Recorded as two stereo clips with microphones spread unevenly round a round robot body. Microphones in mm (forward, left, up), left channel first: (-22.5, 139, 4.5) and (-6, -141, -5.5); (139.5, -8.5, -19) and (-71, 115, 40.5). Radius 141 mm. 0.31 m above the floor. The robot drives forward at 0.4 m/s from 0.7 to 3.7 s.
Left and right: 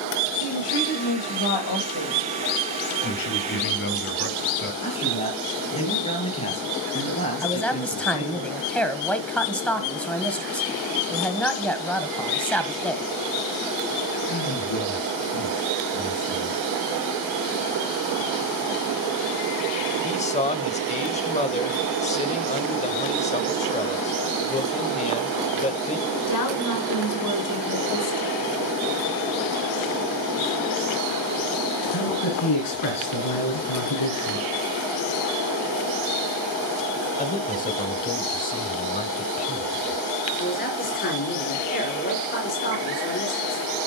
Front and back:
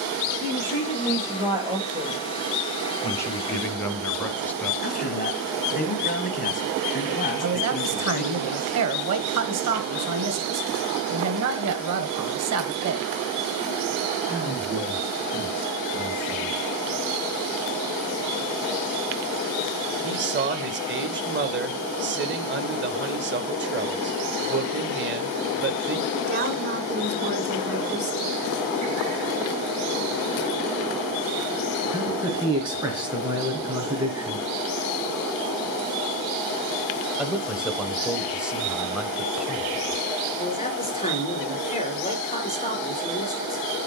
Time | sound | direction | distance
0.4 | a woman speaking | 70° left | 10 m
3.0 | a man speaking | 40° left | 2 m
4.8 | a man speaking | 25° left | 4.5 m
7.4 | a man speaking | straight behind | 1.7 m
14.3 | a man speaking | 75° left | 4.5 m
20.0 | a man speaking | 140° left | 1.3 m
26.2 | a woman speaking | 100° left | 4 m
31.9 | a man speaking | 75° left | 3.5 m
37.2 | a man speaking | 45° left | 1.3 m
40.4 | a man speaking | 35° left | 4.5 m